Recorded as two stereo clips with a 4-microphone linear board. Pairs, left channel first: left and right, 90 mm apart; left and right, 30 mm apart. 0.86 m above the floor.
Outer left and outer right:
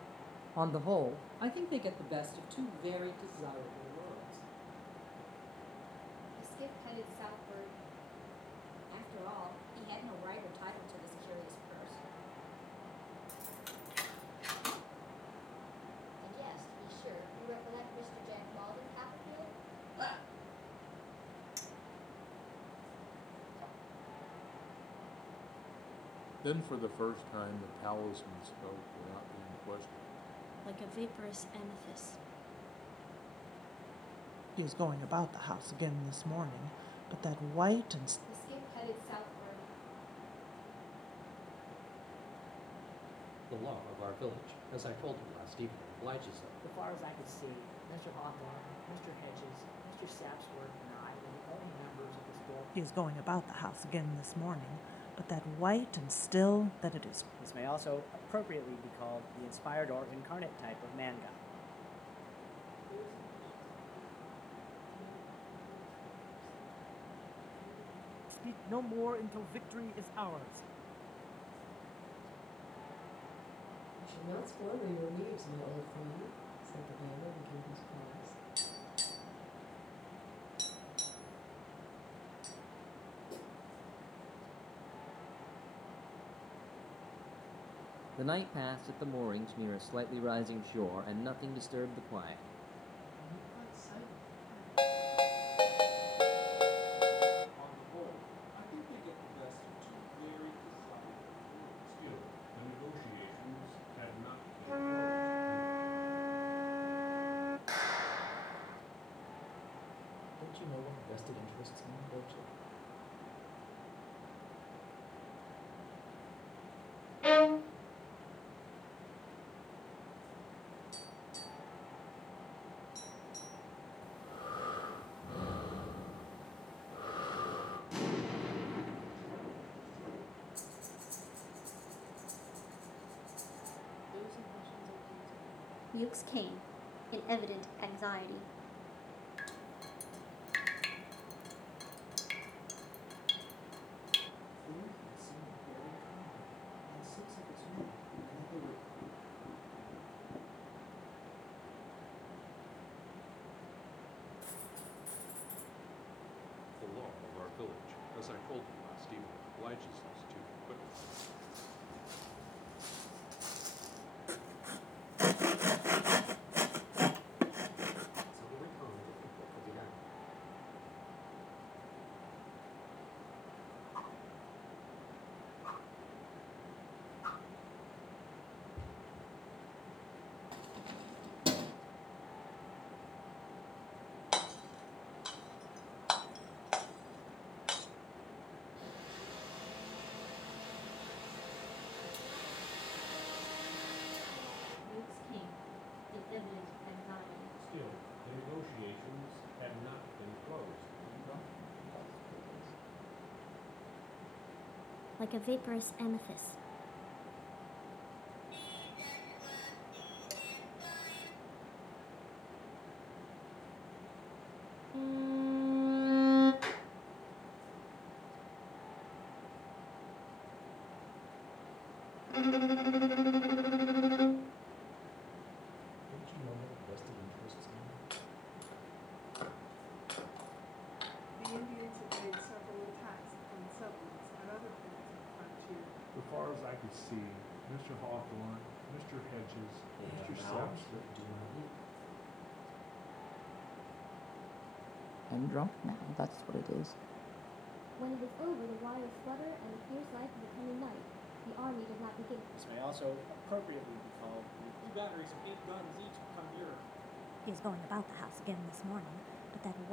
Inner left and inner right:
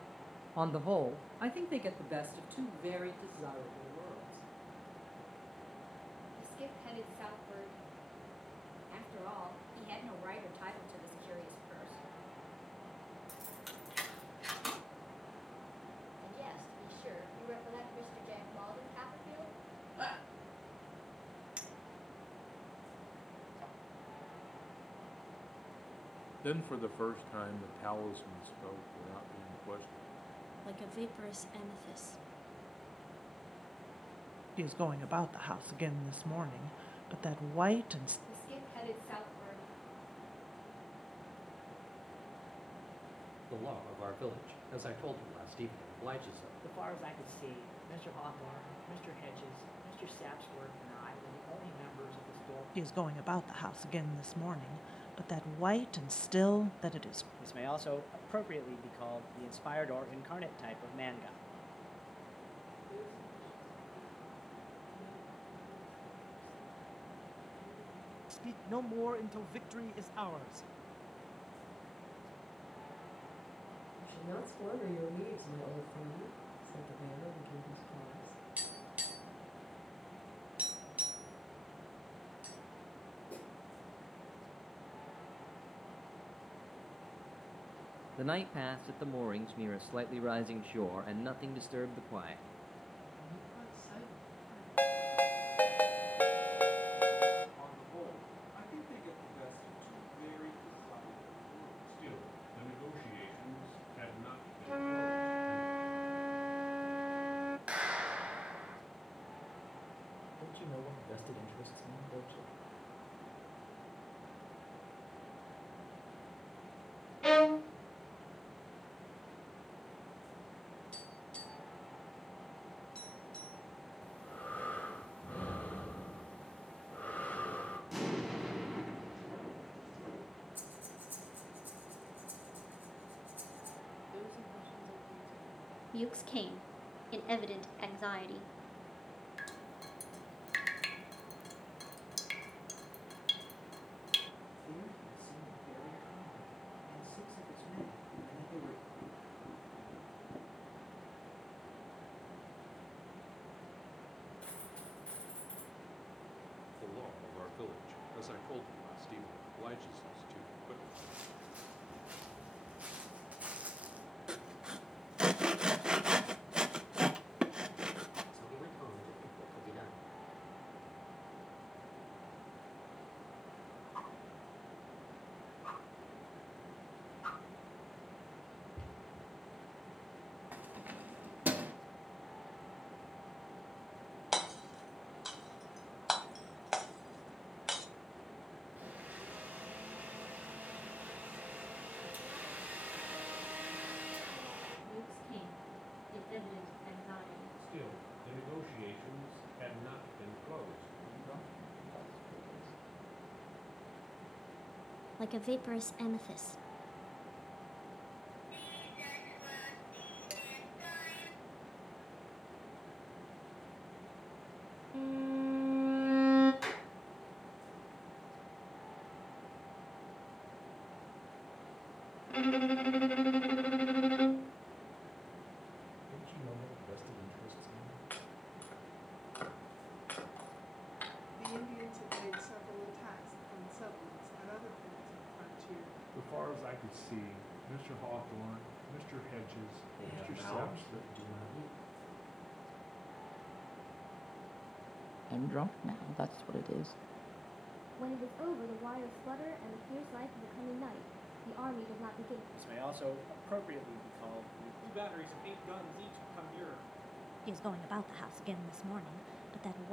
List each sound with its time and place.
0.6 s a man speaking: 30° right (ahead or behind), 0.5 m; by 4.5 s 70° right (ahead or behind), 3 m
6.4 s a woman speaking: 40° right (ahead or behind), 6.5 m
8.9 s a woman speaking: 55° right (ahead or behind), 4 m
13.3 s keys jangling: centre (ahead or behind), 6.5 m
16.2 s a woman speaking: 55° right (ahead or behind), 5 m
20.0 s a shout: 50° right (ahead or behind), 8 m
21.6 s a clink: 40° right (ahead or behind), 3.5 m
26.4 s a man speaking: 55° left (ahead or behind), 1.1 m
30.6 s a woman speaking: 5° left (ahead or behind), 1.4 m
34.6 s a woman speaking: 50° right (ahead or behind), 0.7 m
38.3 s a woman speaking: 50° left (ahead or behind), 8 m
43.5 s a man speaking: 60° right (ahead or behind), 3 m
46.6 s a man speaking: 40° left (ahead or behind), 3.5 m
52.8 s a woman speaking: 25° left (ahead or behind), 0.5 m
57.4 s a man speaking: 30° left (ahead or behind), 0.8 m
62.9 s a woman speaking: 80° left, 4.5 m
68.3 s a man speaking: 20° right (ahead or behind), 0.6 m
74.0 s a woman speaking: 80° left, 4.5 m
78.6 s tapping: 50° right (ahead or behind), 4.5 m
83.3 s a snare drum: 55° left (ahead or behind), 9 m
88.2 s a man speaking: 45° right (ahead or behind), 0.6 m
93.2 s a woman speaking: 30° left (ahead or behind), 10 m
94.8 s a ringtone: 60° left (ahead or behind), 1.0 m
97.6 s a man speaking: 80° left, 8.5 m
101.9 s a man speaking: 40° left (ahead or behind), 9 m
104.7 s a flute: 30° right (ahead or behind), 0.7 m
107.7 s a clap: 45° right (ahead or behind), 4 m
110.4 s a man speaking: 70° left (ahead or behind), 3.5 m
117.2 s a violin: 15° left (ahead or behind), 0.5 m
120.9 s tapping: 40° left (ahead or behind), 9 m
124.0 s breathing: 55° left (ahead or behind), 2.5 m
127.9 s an explosion: 5° right (ahead or behind), 6 m
130.6 s breathing: 85° right, 5.5 m
134.1 s a woman speaking: 55° right (ahead or behind), 2.5 m
135.9 s a woman speaking: 30° left (ahead or behind), 1.7 m
139.4 s dripping: centre (ahead or behind), 0.9 m
144.7 s a man speaking: 45° left (ahead or behind), 9.5 m
147.8 s tapping: 20° left (ahead or behind), 1.1 m
154.4 s a dropped coin: 35° left (ahead or behind), 9.5 m
156.8 s a man speaking: 5° left (ahead or behind), 1.9 m
160.8 s footsteps: 45° right (ahead or behind), 6 m; by 164.1 s 50° right (ahead or behind), 1.9 m
164.3 s sawing: 25° right (ahead or behind), 1.0 m
168.3 s a man speaking: 25° left (ahead or behind), 9.5 m
173.9 s a whoosh: 30° left (ahead or behind), 8 m
180.5 s keys jangling: 70° right (ahead or behind), 1.6 m
184.3 s hammering: 10° right (ahead or behind), 1.7 m
188.8 s a blender: 70° right (ahead or behind), 5 m
194.9 s a woman speaking: 35° left (ahead or behind), 6.5 m
197.6 s a man speaking: 65° right (ahead or behind), 3 m
201.0 s a woman speaking: 40° left (ahead or behind), 4.5 m
205.2 s a woman speaking: 20° left (ahead or behind), 0.6 m
208.5 s singing: 60° left (ahead or behind), 2.5 m
210.3 s dishes clattering: 40° right (ahead or behind), 2.5 m
214.9 s a violin: 50° right (ahead or behind), 1.9 m
216.6 s a clap: 5° left (ahead or behind), 5 m
222.3 s a violin: 40° left (ahead or behind), 0.9 m
226.1 s a man speaking: 75° right (ahead or behind), 4 m
228.1 s chopping: 75° left (ahead or behind), 4 m
231.4 s a woman speaking: 20° right (ahead or behind), 2.0 m
236.2 s a man speaking: 50° right (ahead or behind), 2.5 m
240.0 s a man speaking: 75° left (ahead or behind), 3 m
245.3 s a woman speaking: 35° left (ahead or behind), 0.7 m
248.0 s a woman speaking: 60° right (ahead or behind), 1.2 m
252.5 s a man speaking: 60° right (ahead or behind), 2 m
254.8 s a man speaking: 55° right (ahead or behind), 2.5 m
257.5 s a woman speaking: 25° right (ahead or behind), 0.7 m